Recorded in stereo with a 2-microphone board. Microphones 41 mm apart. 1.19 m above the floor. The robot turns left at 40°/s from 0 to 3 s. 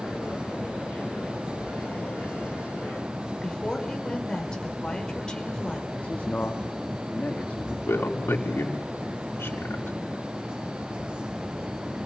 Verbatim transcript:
Before he went back to the quiet routine of life. It's not negative. Well, like you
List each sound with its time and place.
3.4 s a woman speaking: 20° left (ahead or behind), 5 m
5.9 s a man speaking: 35° left (ahead or behind), 1.9 m
7.9 s a man speaking: 65° left (ahead or behind), 4 m